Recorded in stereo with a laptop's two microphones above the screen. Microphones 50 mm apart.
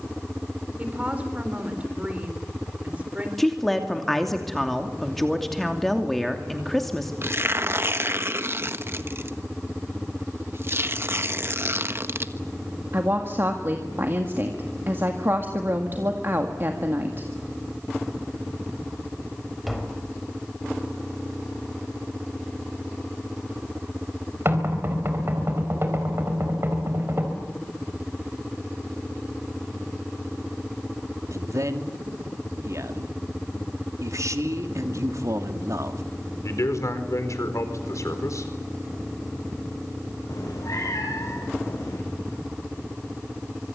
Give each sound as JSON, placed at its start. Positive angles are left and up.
{"t": 0.8, "sound": "a woman speaking", "side_deg": -30, "distance_m": 3.5}
{"t": 3.4, "sound": "a woman speaking", "side_deg": 5, "distance_m": 2.5}
{"t": 7.2, "sound": "tearing paper", "side_deg": -50, "distance_m": 1.5}
{"t": 12.9, "sound": "a woman speaking", "side_deg": -45, "distance_m": 1.9}
{"t": 19.7, "sound": "tapping", "side_deg": 0, "distance_m": 6.5}
{"t": 24.4, "sound": "knocking", "side_deg": -50, "distance_m": 4.0}
{"t": 31.3, "sound": "a man speaking", "side_deg": -75, "distance_m": 2.5}
{"t": 36.4, "sound": "a man speaking", "side_deg": 75, "distance_m": 4.0}
{"t": 40.3, "sound": "a cat meowing", "side_deg": 80, "distance_m": 6.0}